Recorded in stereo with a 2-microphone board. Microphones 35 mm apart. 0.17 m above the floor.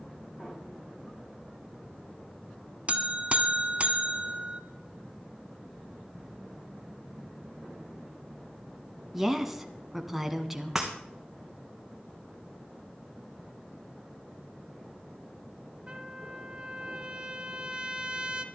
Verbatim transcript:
Yes, replied Ojo.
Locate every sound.
2.9 s a buzzer: 40° right (ahead or behind), 0.8 m
9.1 s a woman speaking: 5° right (ahead or behind), 1.2 m
10.8 s breaking glass: 10° right (ahead or behind), 2.5 m
15.9 s a trumpet: 25° right (ahead or behind), 0.9 m